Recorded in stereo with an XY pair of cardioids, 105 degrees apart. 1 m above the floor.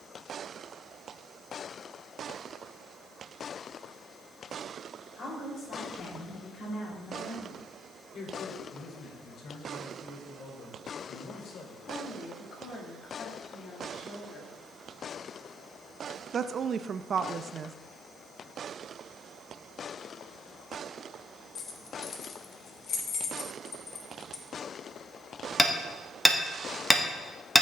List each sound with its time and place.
5.2 s a woman speaking: 45° left, 5 m
8.1 s a man speaking: 65° left, 3.5 m
11.9 s a woman speaking: 60° left, 2.5 m
16.3 s a woman speaking: 45° right, 0.6 m
21.6 s keys jangling: 55° left, 1.7 m
25.6 s hammering: 5° left, 1.5 m